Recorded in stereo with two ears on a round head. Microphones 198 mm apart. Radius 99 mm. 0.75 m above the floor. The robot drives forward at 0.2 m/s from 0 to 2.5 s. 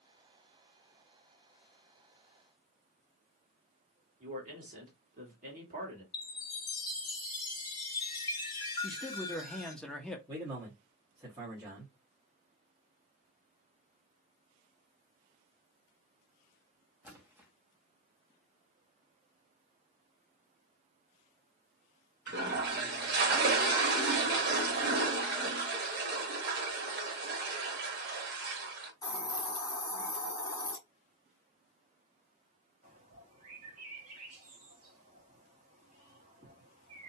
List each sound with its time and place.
4.2 s a man speaking: 40° right (ahead or behind), 1.5 m
6.1 s a chime: 20° left (ahead or behind), 1.2 m
8.8 s a man speaking: centre (ahead or behind), 0.5 m
10.3 s a man speaking: 20° right (ahead or behind), 1.2 m
17.0 s a splash: 10° right (ahead or behind), 0.7 m
22.3 s a toilet flushing: 50° right (ahead or behind), 1.0 m
29.0 s a hiss: 15° left (ahead or behind), 0.9 m
32.8 s a bird: 35° right (ahead or behind), 1.0 m